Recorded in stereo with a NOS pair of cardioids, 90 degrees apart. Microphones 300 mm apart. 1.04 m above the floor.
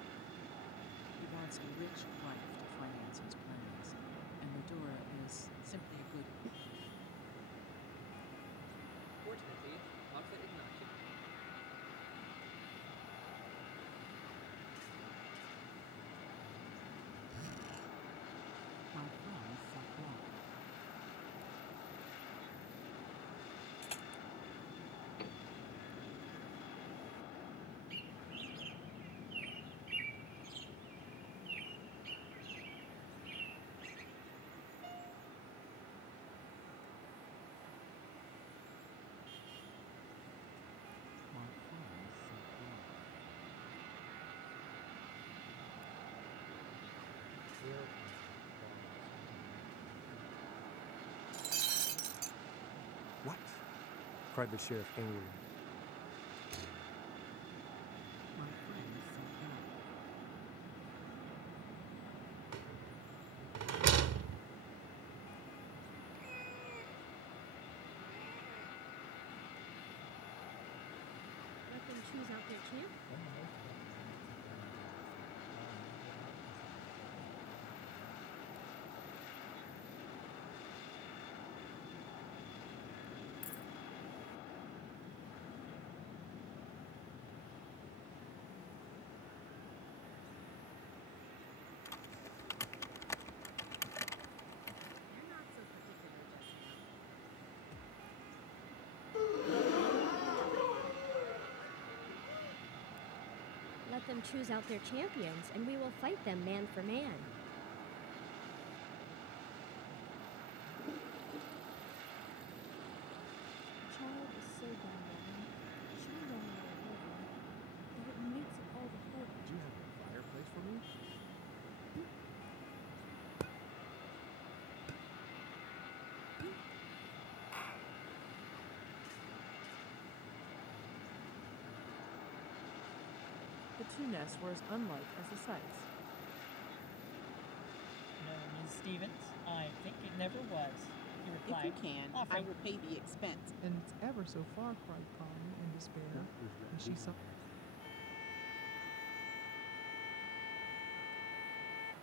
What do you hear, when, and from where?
1.2 s a woman speaking: 55° left
6.5 s a snare drum: 40° right
9.2 s a man speaking: 45° right
17.3 s a zipper: 25° right
18.9 s a man speaking: 20° right
23.8 s crushing: 20° left
25.2 s a piano: 35° left
27.9 s a bird: 30° right
34.8 s a piano: 25° right
41.3 s a man speaking: 25° right
47.6 s a man speaking: 45° right
51.3 s breaking glass: 70° right
53.2 s a man speaking: 10° left
56.3 s a rattle: 35° right
58.4 s a man speaking: 40° right
62.5 s a rattle: 55° right
66.1 s a cat meowing: 25° right
71.7 s a woman speaking: 60° right
73.1 s a man speaking: 70° left
83.4 s a dropped coin: 50° left
91.8 s typing on a keyboard: 10° left
95.1 s a woman speaking: 65° right
97.7 s a thud: 30° left
99.1 s a gasp: 50° left
103.9 s a woman speaking: 35° right
110.7 s a toilet flushing: 5° right
113.8 s a woman speaking: 25° left
119.4 s a man speaking: 65° right
122.0 s a pop: 55° right
127.5 s a clap: 5° left
133.8 s a woman speaking: 10° right
138.2 s a woman speaking: 25° left
141.5 s a woman speaking: 15° left
143.6 s a woman speaking: 60° right
146.1 s a man speaking: 45° left
147.8 s a violin: 55° left